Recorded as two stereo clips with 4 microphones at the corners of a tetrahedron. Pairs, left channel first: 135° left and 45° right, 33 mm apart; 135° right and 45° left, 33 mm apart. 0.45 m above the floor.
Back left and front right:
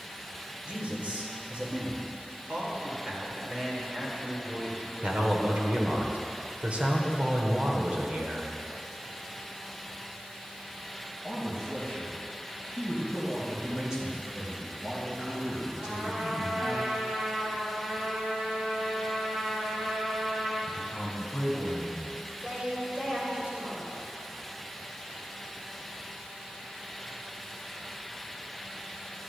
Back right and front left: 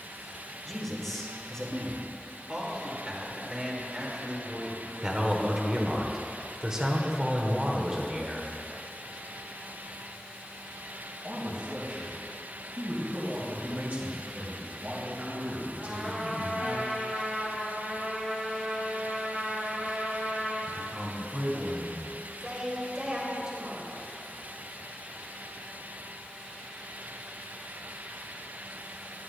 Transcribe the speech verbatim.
Jesus is a man. Off the path, man after enjoyed. That all but realized the sound of falling water was in the air. On reflection, he would go on with the racing and wild career to become privileged.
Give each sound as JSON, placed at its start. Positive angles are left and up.
{"t": 0.7, "sound": "a man speaking", "azimuth_deg": -45, "distance_m": 1.7}
{"t": 2.5, "sound": "a man speaking", "azimuth_deg": 0, "distance_m": 1.7}
{"t": 5.0, "sound": "a man speaking", "azimuth_deg": -15, "distance_m": 1.2}
{"t": 11.2, "sound": "a man speaking", "azimuth_deg": 25, "distance_m": 2.5}
{"t": 15.8, "sound": "a trumpet", "azimuth_deg": -10, "distance_m": 2.5}
{"t": 20.7, "sound": "a man speaking", "azimuth_deg": 95, "distance_m": 1.6}
{"t": 22.4, "sound": "a woman speaking", "azimuth_deg": -10, "distance_m": 2.0}